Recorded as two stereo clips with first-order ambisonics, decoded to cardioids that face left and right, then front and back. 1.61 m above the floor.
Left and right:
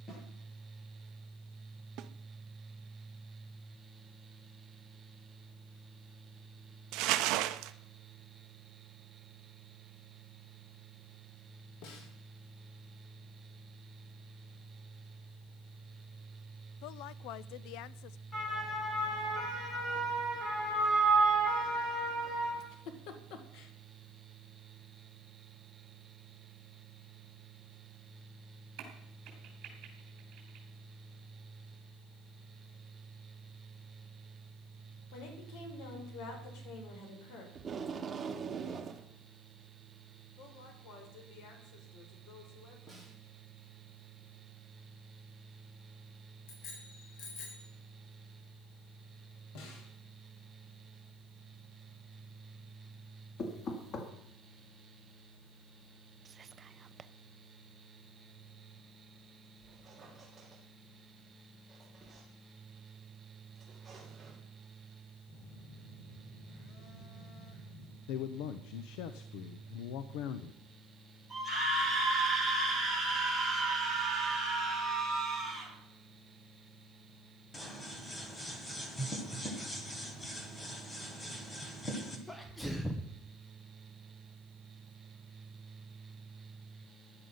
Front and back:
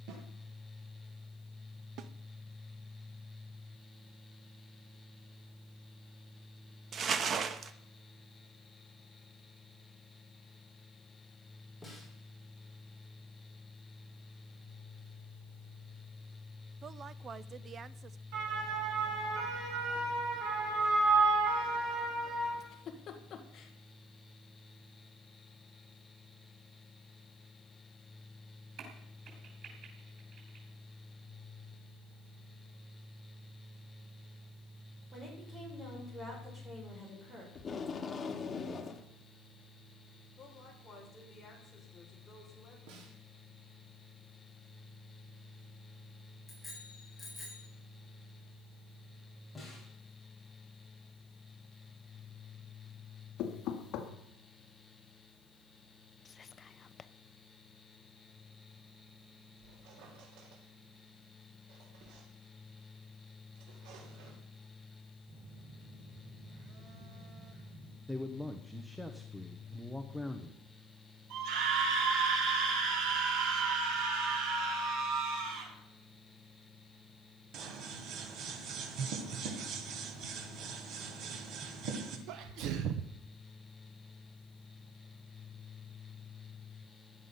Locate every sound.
0.1 s a snare drum: 160° left, 7.5 m
2.0 s a snare drum: 135° right, 0.7 m
6.9 s crumpling: 120° right, 0.8 m
11.8 s a snare drum: 100° left, 3 m
16.8 s a woman speaking: 115° left, 0.6 m
18.3 s a siren: 160° left, 8.5 m; by 22.6 s 125° left, 5.5 m
22.6 s a giggle: 60° left, 1.8 m
28.8 s a crack: 135° right, 4 m
35.1 s a woman speaking: 110° left, 5 m
37.5 s tape being pulled: 45° right, 1.2 m
40.4 s a woman speaking: 80° left, 4.5 m
42.9 s a snare drum: 165° left, 4 m
46.5 s a bicycle bell: 90° left, 7 m
49.5 s a snare drum: 90° left, 4.5 m
53.4 s knocking: 40° left, 2 m
56.2 s whispering: 45° right, 0.5 m
59.6 s a squeak: 175° right, 4 m
65.3 s a phone buzzing: 130° left, 2.5 m
68.1 s a man speaking: 95° left, 0.9 m
71.3 s a scream: 175° left, 8.5 m
77.5 s scissors: 160° left, 2 m
82.3 s a sneeze: 170° left, 0.8 m